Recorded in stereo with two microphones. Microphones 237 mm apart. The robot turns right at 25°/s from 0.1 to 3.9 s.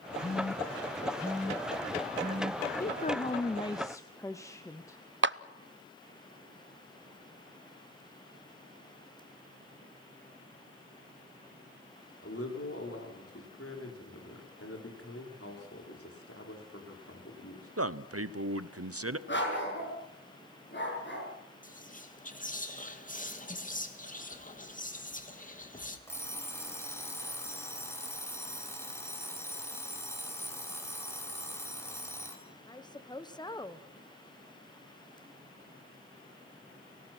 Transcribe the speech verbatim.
Look at how nice, fresh and a liberal allowance was granted to her, and a becoming household was established for her humble use. Some people would consider. I suppose so.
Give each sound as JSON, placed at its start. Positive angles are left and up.
{"t": 0.2, "sound": "a phone buzzing", "side_deg": 30, "distance_m": 0.7}
{"t": 2.8, "sound": "a woman speaking", "side_deg": 40, "distance_m": 0.7}
{"t": 5.2, "sound": "a clap", "side_deg": -55, "distance_m": 0.6}
{"t": 12.2, "sound": "a man speaking", "side_deg": 70, "distance_m": 5.0}
{"t": 17.8, "sound": "a man speaking", "side_deg": -75, "distance_m": 0.9}
{"t": 19.3, "sound": "a dog barking", "side_deg": 50, "distance_m": 6.0}
{"t": 21.6, "sound": "whispering", "side_deg": 35, "distance_m": 2.5}
{"t": 26.1, "sound": "an alarm clock", "side_deg": 10, "distance_m": 3.5}
{"t": 32.7, "sound": "a woman speaking", "side_deg": 15, "distance_m": 1.1}